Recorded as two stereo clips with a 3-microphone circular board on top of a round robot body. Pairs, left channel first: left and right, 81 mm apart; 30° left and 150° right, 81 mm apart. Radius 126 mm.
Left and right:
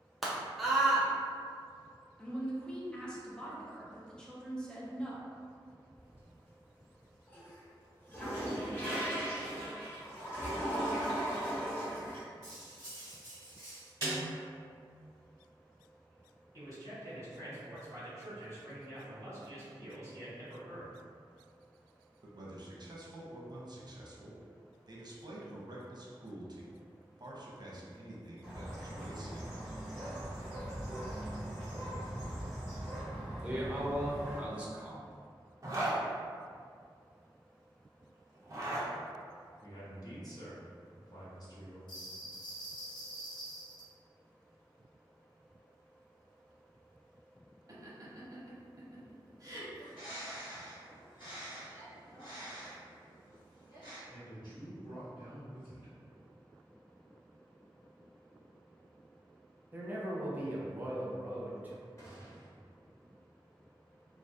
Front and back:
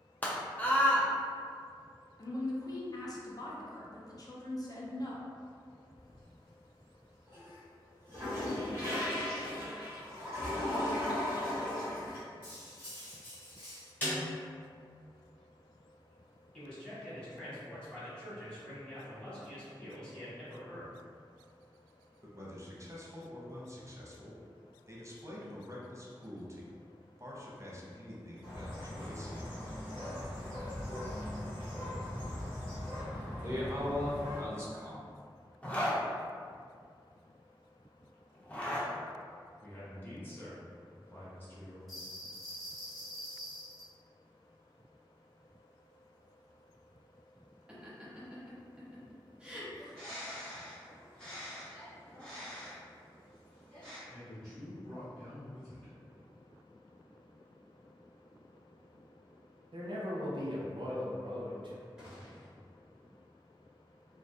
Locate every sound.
0.2 s a scream: straight ahead, 0.6 m
2.2 s a woman speaking: 15° left, 0.7 m
6.0 s a toilet flushing: 155° left, 1.0 m
12.4 s cutlery clinking: 45° left, 1.2 m
14.0 s a snare drum: 40° right, 1.1 m
16.5 s a man speaking: 50° right, 1.4 m
22.2 s a man speaking: 105° right, 0.7 m
28.4 s a bird: 5° left, 0.9 m
33.4 s a man speaking: 150° right, 0.6 m
35.6 s a zipper: 45° right, 0.7 m
39.6 s a man speaking: 85° left, 1.0 m
41.9 s a bell: 120° left, 0.6 m
47.7 s laughter: 75° right, 1.0 m
49.8 s a bird: 105° left, 1.3 m
54.1 s a man speaking: 110° left, 1.0 m
59.7 s a man speaking: 160° right, 0.7 m
62.0 s a gunshot: 130° left, 1.1 m